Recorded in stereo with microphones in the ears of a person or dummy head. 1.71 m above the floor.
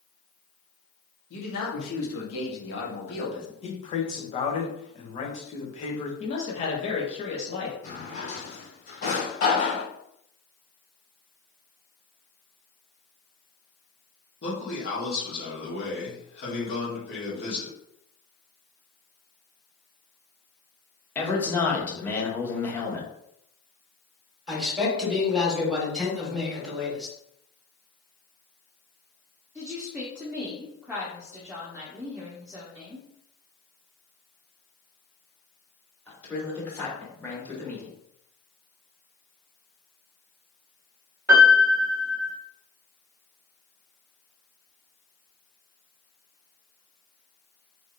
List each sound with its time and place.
1.3 s a man speaking: 75° left (ahead or behind), 1.4 m; by 3.5 s 50° left (ahead or behind), 1.8 m
3.6 s a man speaking: 40° left (ahead or behind), 0.9 m
6.2 s a man speaking: 35° left (ahead or behind), 0.8 m
7.8 s a drawer: 60° left (ahead or behind), 1.8 m
14.4 s a man speaking: 55° left (ahead or behind), 1.8 m
21.1 s a man speaking: 10° left (ahead or behind), 1.1 m
24.5 s a man speaking: centre (ahead or behind), 1.5 m
29.6 s a woman speaking: 10° right (ahead or behind), 0.8 m
36.1 s a man speaking: 10° left (ahead or behind), 1.5 m
41.3 s a piano: 10° right (ahead or behind), 1.1 m